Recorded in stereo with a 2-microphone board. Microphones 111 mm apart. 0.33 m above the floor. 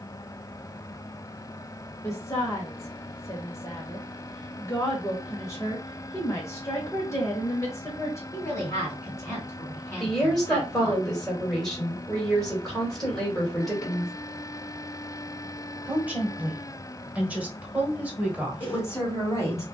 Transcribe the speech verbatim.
"Besides," said Miss Abbott, "God will punish her. He might strike her dead in the midst of her. T- he really had a contempt for her. The years that followed this separation were years of constant labor for Dickens. "How gently, and just pull his wig off. It would serve her right.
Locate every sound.
2.0 s a woman speaking: 25° left (ahead or behind), 0.9 m
8.3 s a woman speaking: 30° left (ahead or behind), 1.5 m
10.0 s a woman speaking: 5° left (ahead or behind), 1.8 m
15.9 s a woman speaking: 15° right (ahead or behind), 1.2 m
18.6 s a woman speaking: 25° left (ahead or behind), 1.6 m